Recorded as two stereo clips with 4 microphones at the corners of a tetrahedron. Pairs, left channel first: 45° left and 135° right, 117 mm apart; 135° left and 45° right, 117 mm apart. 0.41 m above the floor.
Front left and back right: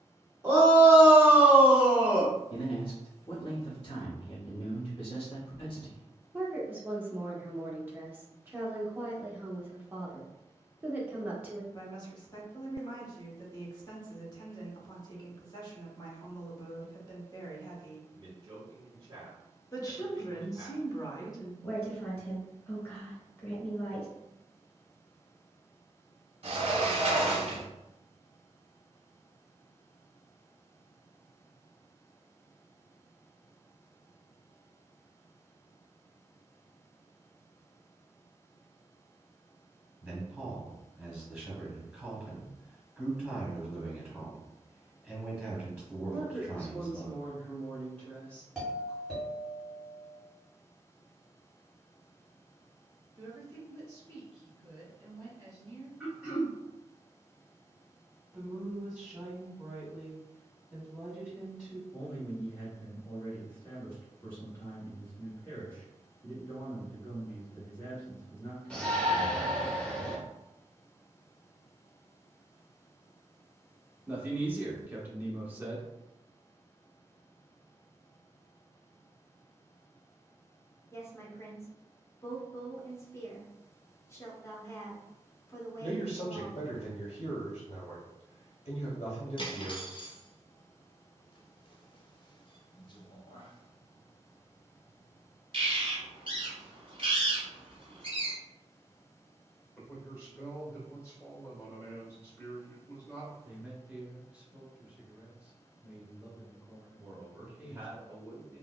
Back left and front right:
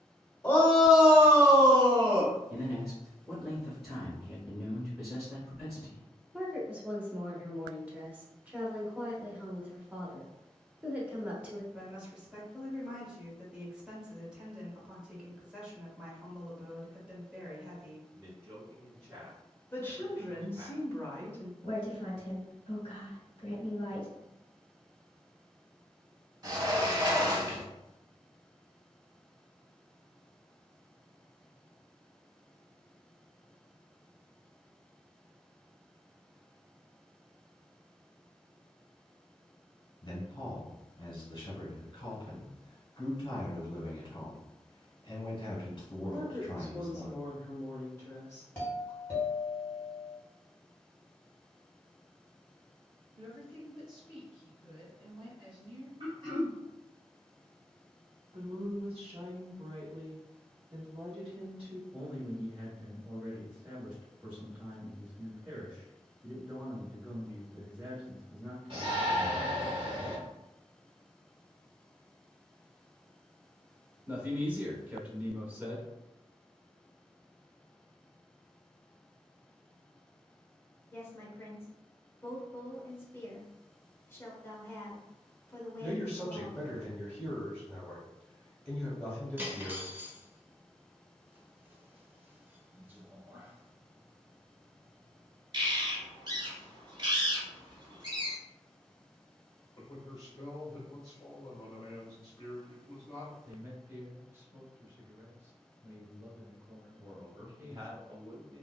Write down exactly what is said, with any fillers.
Oh! He then asked what length of time he had been known to possess that propensity. Margaret was once more in her morning dress, traveling quietly home with her father, who had come up to her. But I must respectfully remind you that the expenses attendant upon taking possession of my humble abode have been very heavy. Mid joking and chatter, the children seem bright and... Where to find him? Oh God, grant me light. Then Paul, as the shepherd had called him, grew tired of living at home, and went out into the world Margaret trying his luck. Margaret was once more in her morning dress. Do everything but speak, he could, and went as near... The moon was shining brightly, and lighted him to... Only when he had been already established for some time in his new parish did it dawn on the de Gombies that his absence was not taken. Nothing easier, Captain Nemo said. Yes, my prince, both bow and spear shalt thou have, for the way... Know your subject long. better than your hearers know it, and you have nothing to fear. But when her spell had once fallen on a man's spirit, it was not... They met there, smoked their cigarettes, made love in the corner. Moreover, he had a wooden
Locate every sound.
0.4 s a shout: straight behind, 0.8 m; by 2.4 s 55° right, 1.3 m
2.5 s a man speaking: 40° left, 1.1 m
6.3 s a woman speaking: 95° right, 0.9 m
11.7 s a woman speaking: 30° left, 1.2 m
18.1 s a man speaking: 115° right, 1.7 m
19.7 s a woman speaking: 80° left, 0.9 m
21.6 s a woman speaking: 110° left, 1.9 m
26.4 s a sliding door: 100° right, 0.9 m
40.0 s a man speaking: 135° left, 1.3 m
46.1 s a woman speaking: 110° left, 0.9 m
48.5 s a doorbell: 135° left, 1.8 m
53.2 s a woman speaking: 85° right, 2.0 m
56.0 s throat clearing: 60° right, 1.7 m
58.3 s a woman speaking: 70° right, 1.7 m
61.9 s a man speaking: 15° left, 1.2 m
68.7 s a shout: 35° right, 1.3 m
74.1 s a man speaking: 90° right, 0.8 m
80.9 s a woman speaking: 85° left, 0.9 m
85.8 s a man speaking: 65° left, 1.9 m
89.4 s cutlery clinking: 20° left, 0.6 m
95.5 s a bird: 95° right, 1.1 m
99.8 s a man speaking: 100° left, 1.4 m
103.5 s a man speaking: 70° right, 0.8 m
107.0 s a man speaking: 75° right, 1.4 m